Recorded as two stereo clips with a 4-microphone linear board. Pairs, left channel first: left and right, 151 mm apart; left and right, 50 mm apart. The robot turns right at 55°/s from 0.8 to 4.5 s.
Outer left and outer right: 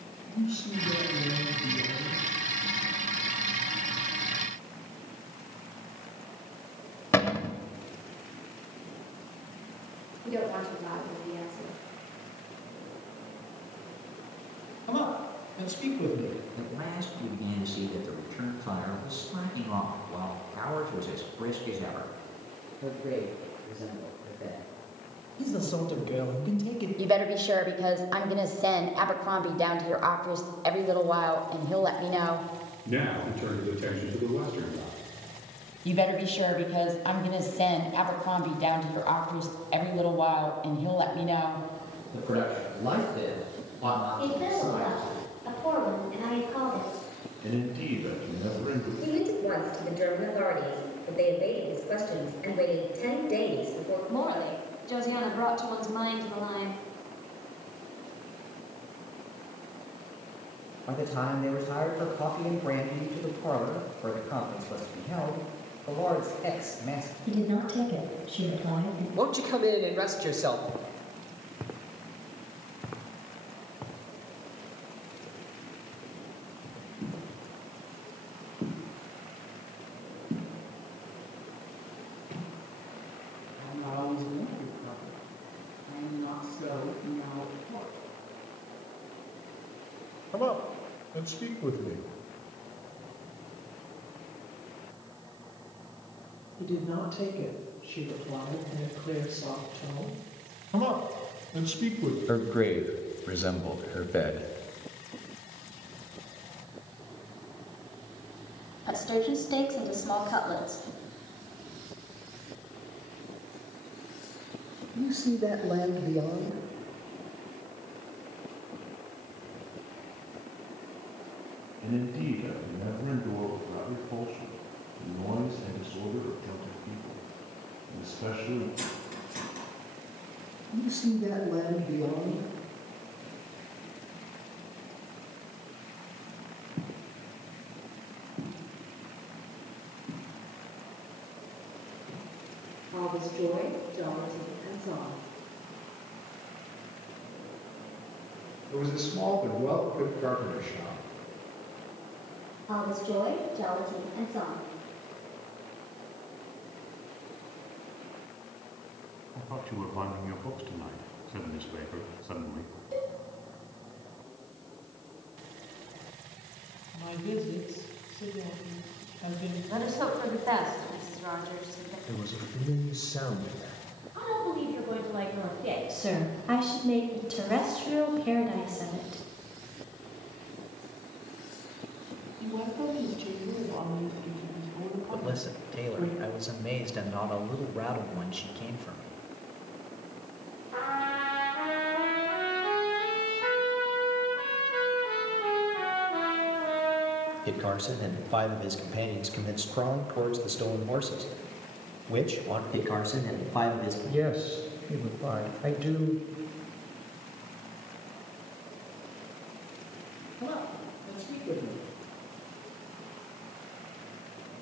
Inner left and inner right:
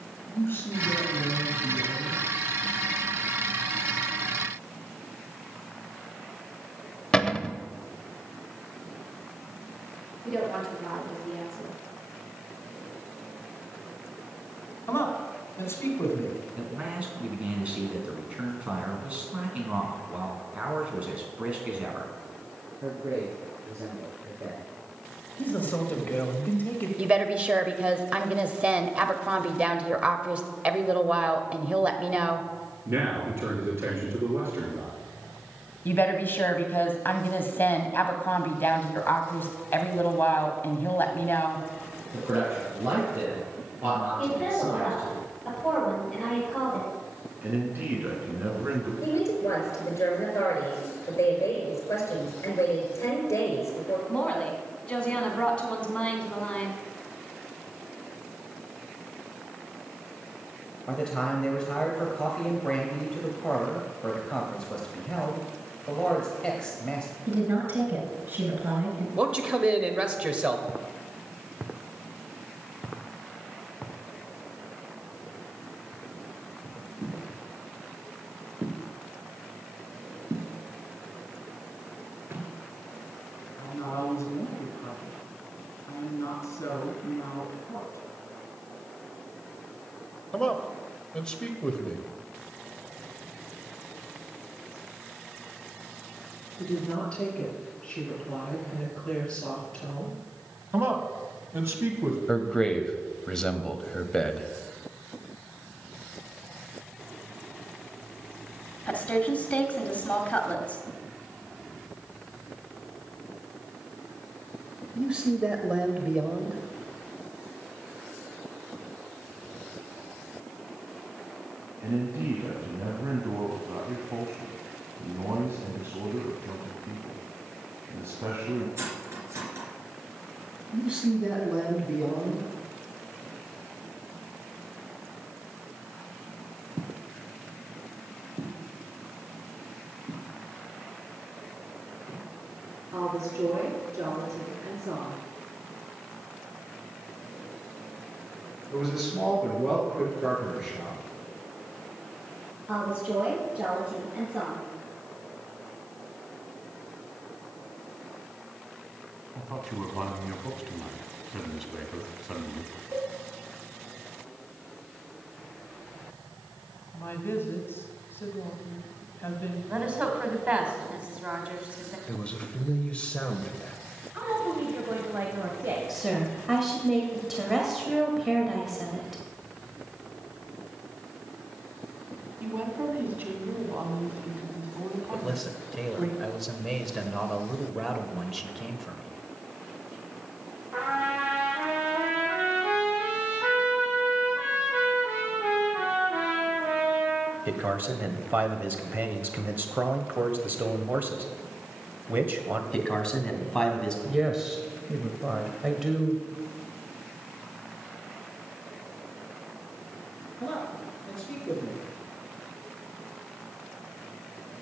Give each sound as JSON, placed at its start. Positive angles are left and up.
{"t": 0.3, "sound": "a man speaking", "azimuth_deg": 55, "distance_m": 3.5}
{"t": 7.1, "sound": "a cupboard door", "side_deg": 15, "distance_m": 0.8}
{"t": 10.2, "sound": "a woman speaking", "side_deg": 0, "distance_m": 6.0}
{"t": 14.9, "sound": "a man speaking", "side_deg": 60, "distance_m": 2.5}
{"t": 16.6, "sound": "a man speaking", "side_deg": -25, "distance_m": 3.5}
{"t": 22.8, "sound": "a man speaking", "side_deg": -70, "distance_m": 3.5}
{"t": 25.4, "sound": "a man speaking", "side_deg": 40, "distance_m": 1.6}
{"t": 27.0, "sound": "a woman speaking", "side_deg": -25, "distance_m": 1.1}
{"t": 32.9, "sound": "a man speaking", "side_deg": -60, "distance_m": 3.5}
{"t": 35.9, "sound": "a woman speaking", "side_deg": 45, "distance_m": 1.6}
{"t": 42.1, "sound": "a man speaking", "side_deg": -40, "distance_m": 6.0}
{"t": 44.2, "sound": "a woman speaking", "side_deg": -5, "distance_m": 7.0}
{"t": 47.4, "sound": "a man speaking", "side_deg": -40, "distance_m": 4.0}
{"t": 49.0, "sound": "a woman speaking", "side_deg": 75, "distance_m": 5.0}
{"t": 54.1, "sound": "a woman speaking", "side_deg": 25, "distance_m": 3.0}
{"t": 60.9, "sound": "a man speaking", "side_deg": 20, "distance_m": 1.6}
{"t": 67.3, "sound": "a woman speaking", "side_deg": -50, "distance_m": 3.5}
{"t": 69.2, "sound": "a man speaking", "side_deg": -25, "distance_m": 1.4}
{"t": 70.7, "sound": "footsteps", "side_deg": -50, "distance_m": 0.8}
{"t": 77.0, "sound": "footsteps", "side_deg": -5, "distance_m": 5.5}
{"t": 83.5, "sound": "a woman speaking", "side_deg": 75, "distance_m": 3.5}
{"t": 90.3, "sound": "a man speaking", "side_deg": 15, "distance_m": 1.3}
{"t": 96.6, "sound": "a woman speaking", "side_deg": 20, "distance_m": 6.5}
{"t": 100.7, "sound": "a man speaking", "side_deg": -55, "distance_m": 1.9}
{"t": 102.3, "sound": "a man speaking", "side_deg": 15, "distance_m": 1.3}
{"t": 108.8, "sound": "a woman speaking", "side_deg": 30, "distance_m": 1.5}
{"t": 115.0, "sound": "a man speaking", "side_deg": -25, "distance_m": 1.2}
{"t": 121.8, "sound": "a man speaking", "side_deg": -55, "distance_m": 1.8}
{"t": 128.8, "sound": "cutlery clinking", "side_deg": -65, "distance_m": 3.0}
{"t": 130.7, "sound": "a man speaking", "side_deg": -20, "distance_m": 3.0}
{"t": 136.8, "sound": "footsteps", "side_deg": -80, "distance_m": 1.6}
{"t": 142.9, "sound": "a woman speaking", "side_deg": -75, "distance_m": 4.5}
{"t": 148.7, "sound": "a man speaking", "side_deg": -5, "distance_m": 6.0}
{"t": 152.7, "sound": "a woman speaking", "side_deg": -25, "distance_m": 6.5}
{"t": 159.3, "sound": "a man speaking", "side_deg": -10, "distance_m": 2.0}
{"t": 162.9, "sound": "a cowbell", "side_deg": -65, "distance_m": 3.0}
{"t": 166.9, "sound": "a woman speaking", "side_deg": 50, "distance_m": 2.0}
{"t": 169.7, "sound": "a woman speaking", "side_deg": -30, "distance_m": 2.5}
{"t": 172.1, "sound": "a man speaking", "side_deg": 25, "distance_m": 1.1}
{"t": 174.1, "sound": "a woman speaking", "side_deg": -50, "distance_m": 2.0}
{"t": 175.9, "sound": "a woman speaking", "side_deg": -5, "distance_m": 1.8}
{"t": 182.4, "sound": "a woman speaking", "side_deg": -40, "distance_m": 2.5}
{"t": 185.1, "sound": "a man speaking", "side_deg": -5, "distance_m": 1.1}
{"t": 190.7, "sound": "a trumpet", "side_deg": -35, "distance_m": 4.5}
{"t": 197.4, "sound": "a man speaking", "side_deg": -45, "distance_m": 1.5}
{"t": 202.7, "sound": "a man speaking", "side_deg": 20, "distance_m": 2.5}
{"t": 204.1, "sound": "a woman speaking", "side_deg": -10, "distance_m": 1.3}
{"t": 210.4, "sound": "a man speaking", "side_deg": 10, "distance_m": 6.0}